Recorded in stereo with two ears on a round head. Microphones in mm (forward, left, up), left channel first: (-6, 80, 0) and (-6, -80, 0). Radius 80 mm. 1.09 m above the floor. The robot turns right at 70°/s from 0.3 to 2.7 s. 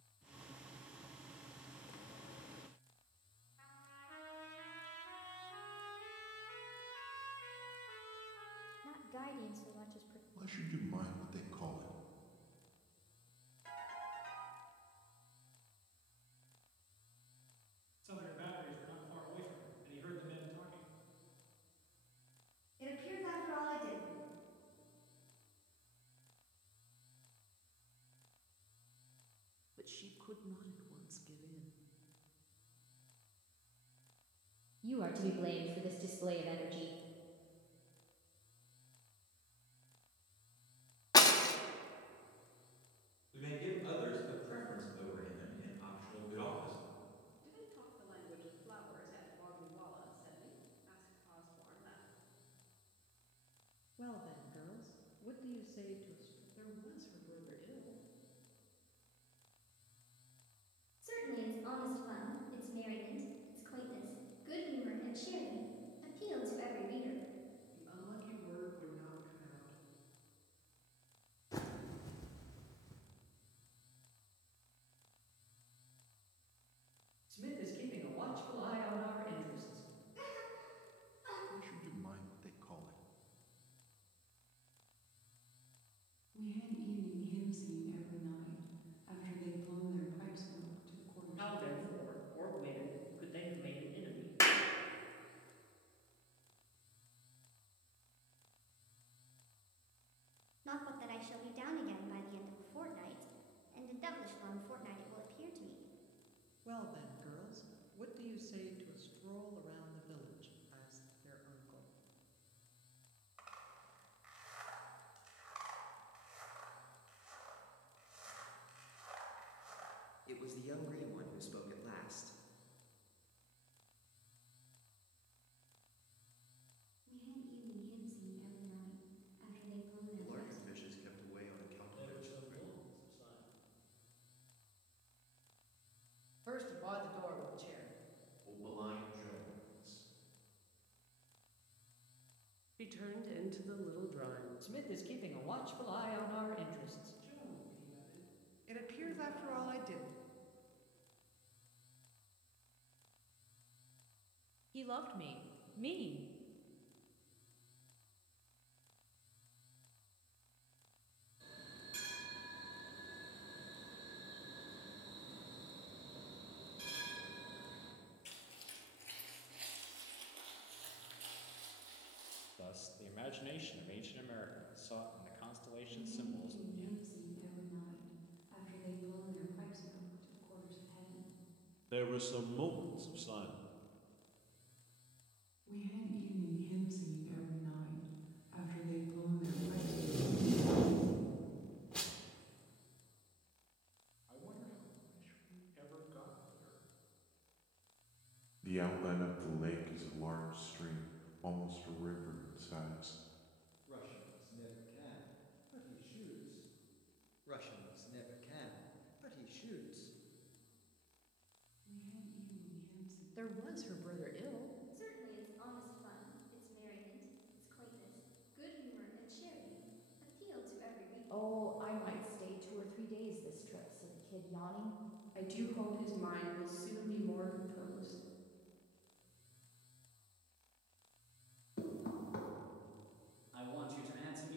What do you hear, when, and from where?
3.6 s a trumpet: 15° left (ahead or behind), 1.5 m
8.8 s a woman speaking: 20° left (ahead or behind), 0.5 m
10.3 s a man speaking: 25° right (ahead or behind), 1.1 m
13.7 s a ringtone: 10° left (ahead or behind), 3.5 m
18.0 s a man speaking: 60° right (ahead or behind), 2.5 m
22.8 s a woman speaking: 25° left (ahead or behind), 2.0 m
29.8 s a woman speaking: 15° right (ahead or behind), 0.8 m
34.8 s a woman speaking: 30° right (ahead or behind), 0.7 m
41.1 s breaking glass: 20° left (ahead or behind), 0.5 m
43.3 s a man speaking: 35° left (ahead or behind), 3.5 m
47.4 s a woman speaking: 15° right (ahead or behind), 1.7 m
54.0 s a woman speaking: 40° left (ahead or behind), 0.6 m
56.6 s a woman speaking: 40° left (ahead or behind), 1.4 m
61.0 s a woman speaking: 25° left (ahead or behind), 2.5 m
67.7 s a woman speaking: 50° right (ahead or behind), 3.5 m
71.5 s a bird: 20° left (ahead or behind), 0.8 m
77.3 s a man speaking: 55° right (ahead or behind), 2.5 m
80.2 s a gasp: 15° left (ahead or behind), 3 m
81.5 s a man speaking: 10° right (ahead or behind), 0.7 m
86.3 s a woman speaking: 25° left (ahead or behind), 2.5 m
91.4 s a man speaking: 50° left (ahead or behind), 2 m
94.4 s a clap: 15° left (ahead or behind), 1.0 m
100.7 s a woman speaking: 45° right (ahead or behind), 1.0 m
106.7 s a woman speaking: 35° right (ahead or behind), 0.9 m
113.4 s a zipper: 5° right (ahead or behind), 1.3 m
120.3 s a man speaking: 70° left (ahead or behind), 1.0 m
127.1 s a woman speaking: 60° right (ahead or behind), 2.5 m
130.2 s a man speaking: 55° left (ahead or behind), 1.2 m
131.9 s a man speaking: 35° left (ahead or behind), 3 m
136.5 s a man speaking: 25° right (ahead or behind), 1.5 m
138.4 s a man speaking: 20° right (ahead or behind), 1.8 m
142.8 s a woman speaking: 55° right (ahead or behind), 0.8 m
144.6 s a man speaking: 30° left (ahead or behind), 0.9 m
147.2 s a woman speaking: 60° right (ahead or behind), 3 m
148.7 s a woman speaking: 45° right (ahead or behind), 0.8 m
154.7 s a woman speaking: 35° right (ahead or behind), 0.6 m
161.4 s a bell: 30° right (ahead or behind), 1.6 m
168.2 s footsteps: 40° left (ahead or behind), 1.3 m; by 172.5 s 50° right (ahead or behind), 3 m
172.6 s a man speaking: 35° left (ahead or behind), 0.7 m
175.9 s a woman speaking: 25° left (ahead or behind), 1.8 m
181.9 s a man speaking: 30° right (ahead or behind), 0.6 m
185.7 s a woman speaking: 80° left, 2 m
189.4 s tape being pulled: 5° left (ahead or behind), 0.8 m
194.3 s a man speaking: centre (ahead or behind), 1.8 m
198.6 s a man speaking: 10° left (ahead or behind), 0.6 m
203.9 s a man speaking: 45° left (ahead or behind), 1.0 m
207.5 s a man speaking: 55° left (ahead or behind), 0.9 m
211.8 s a woman speaking: 85° right, 2.5 m
213.4 s a woman speaking: centre (ahead or behind), 0.9 m
214.9 s a woman speaking: 20° left (ahead or behind), 2.5 m
221.3 s a woman speaking: 30° left (ahead or behind), 0.7 m
225.3 s a woman speaking: 35° left (ahead or behind), 1.8 m
231.8 s knocking: 50° left (ahead or behind), 1.0 m
233.5 s a man speaking: 70° right (ahead or behind), 2.5 m